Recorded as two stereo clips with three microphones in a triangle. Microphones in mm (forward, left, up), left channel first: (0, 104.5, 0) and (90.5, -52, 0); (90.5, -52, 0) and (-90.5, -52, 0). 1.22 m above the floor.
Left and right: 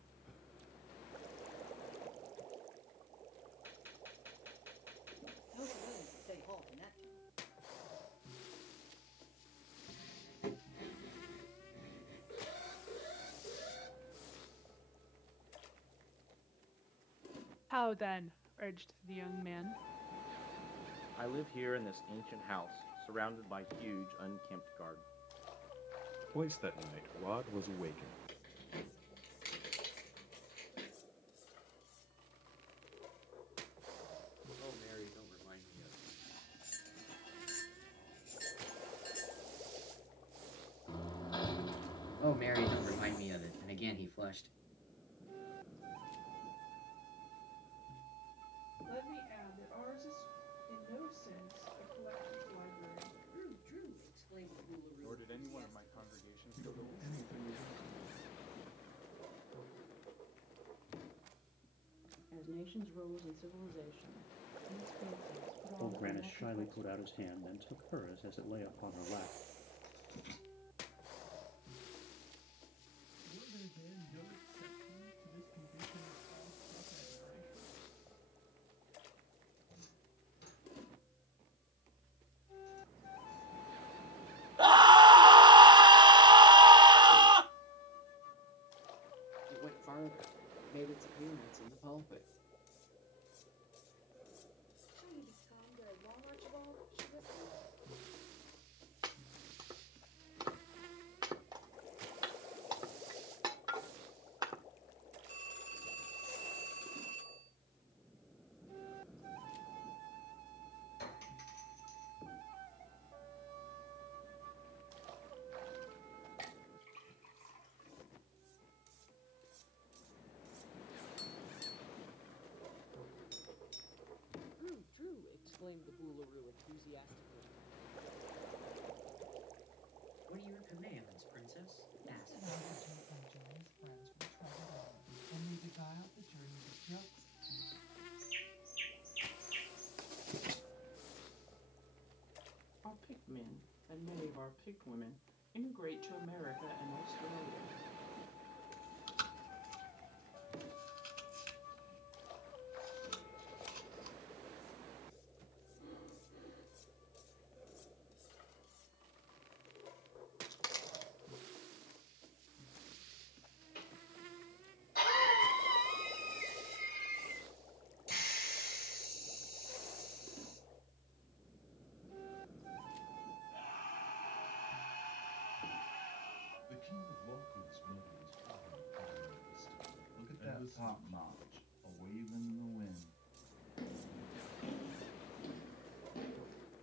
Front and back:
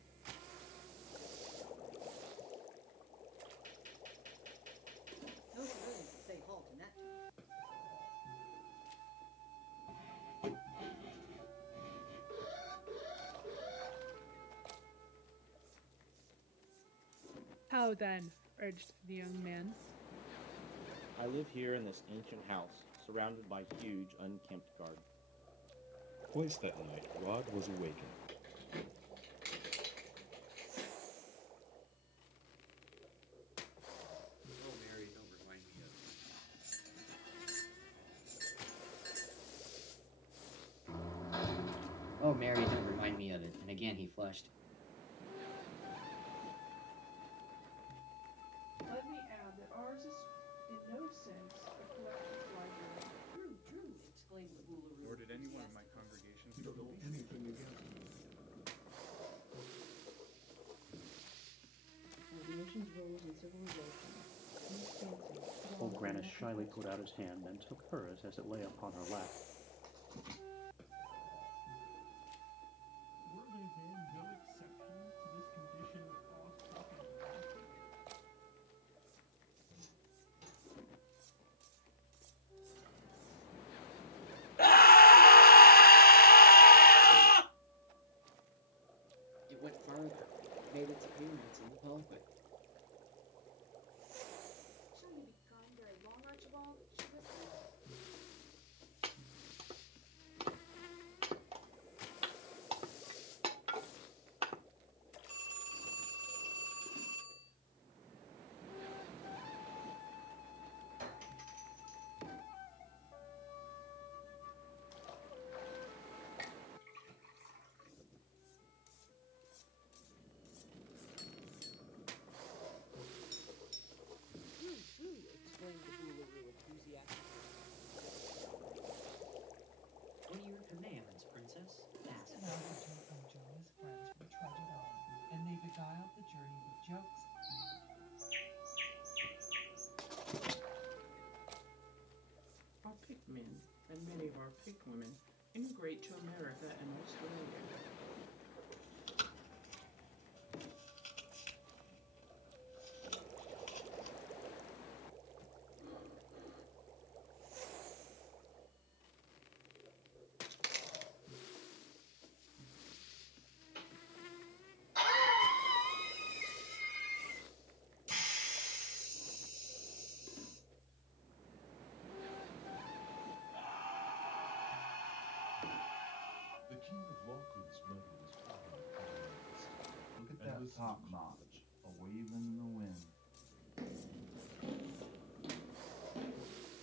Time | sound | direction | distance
3.6 | a gunshot | 140° right | 3 m
5.5 | a man speaking | 165° left | 1.9 m
9.9 | cutlery clinking | 125° left | 4 m
12.3 | an alarm | 140° left | 8 m
17.7 | a woman speaking | 150° right | 0.5 m
21.2 | a man speaking | 160° right | 0.7 m
26.3 | a man speaking | 135° right | 0.9 m
28.3 | keys jangling | 155° left | 4.5 m
34.6 | a man speaking | 175° right | 2.5 m
36.1 | cutlery clinking | 160° left | 5 m
40.9 | hammering | 65° left | 0.9 m
42.2 | a man speaking | 130° left | 2.5 m
48.9 | a woman speaking | 145° left | 5 m
53.3 | a woman speaking | 125° left | 4.5 m
55.0 | a man speaking | 175° right | 1.6 m
56.6 | a man speaking | 130° left | 7 m
62.3 | a woman speaking | 160° right | 2.5 m
65.8 | a man speaking | 95° left | 0.9 m
69.8 | writing | 115° left | 2.5 m
73.2 | a man speaking | 130° left | 7.5 m
79.6 | a cupboard door | 135° left | 3 m
84.6 | a scream | straight ahead | 0.7 m
89.5 | a woman speaking | 165° right | 2.5 m
94.9 | a woman speaking | 160° left | 5 m
99.0 | chopping | 125° right | 1.6 m
105.3 | a phone ringing | 130° left | 6 m
111.0 | a clink | 140° left | 4 m
116.4 | a clink | 165° left | 4.5 m
121.2 | tapping | 115° left | 2 m
124.6 | a woman speaking | 55° left | 0.8 m
130.3 | a woman speaking | 130° left | 2 m
132.1 | a woman speaking | 125° left | 8 m
137.4 | a bird | 160° left | 5 m
140.0 | writing | 85° right | 1.2 m
142.8 | a woman speaking | 175° right | 3 m
148.7 | chewing | 40° right | 1.7 m
155.7 | breathing | 145° left | 7 m
160.1 | a crack | 175° right | 0.9 m
163.8 | a cough | 150° left | 5 m
168.1 | a hiss | 140° left | 2.5 m
173.5 | a scream | 145° left | 7.5 m
176.7 | a man speaking | 125° left | 3 m
180.2 | a man speaking | 140° left | 8 m
183.8 | footsteps | 135° left | 1.3 m